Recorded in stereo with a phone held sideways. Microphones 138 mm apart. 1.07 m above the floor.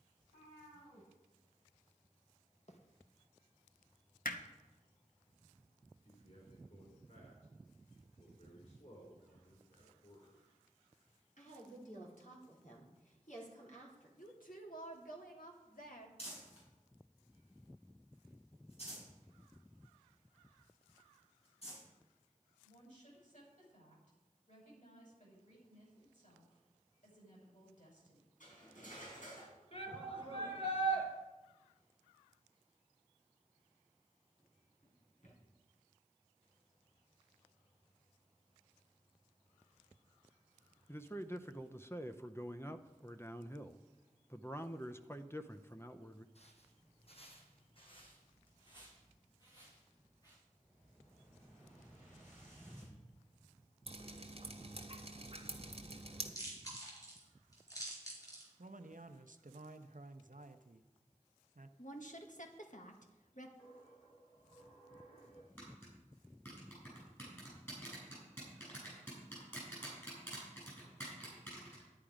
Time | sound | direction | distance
0.2 | a cat meowing | 70° left (ahead or behind) | 5 m
2.7 | a bird | 55° left (ahead or behind) | 1.3 m
4.2 | hammering | 85° left | 0.9 m
6.0 | a man speaking | 60° left (ahead or behind) | 3.5 m
11.4 | a woman speaking | 65° left (ahead or behind) | 3.5 m
14.2 | a woman speaking | 85° left | 2 m
16.2 | crumpling | 50° left (ahead or behind) | 5 m
22.6 | a woman speaking | 65° left (ahead or behind) | 5.5 m
28.4 | cutlery clinking | 70° left (ahead or behind) | 5.5 m
29.7 | a shout | 50° left (ahead or behind) | 4 m
34.4 | a drawer | 70° left (ahead or behind) | 4.5 m
40.9 | a man speaking | 20° left (ahead or behind) | 0.5 m
46.4 | footsteps | 50° left (ahead or behind) | 1.7 m
50.5 | an explosion | 65° left (ahead or behind) | 4 m
53.9 | dripping | 45° right (ahead or behind) | 1.3 m
56.4 | chewing | 25° left (ahead or behind) | 4.5 m
58.6 | a man speaking | 75° right (ahead or behind) | 0.7 m
61.8 | a woman speaking | 65° left (ahead or behind) | 1.3 m
63.6 | a dropped coin | 40° left (ahead or behind) | 6.5 m
65.6 | tapping | 15° left (ahead or behind) | 6.5 m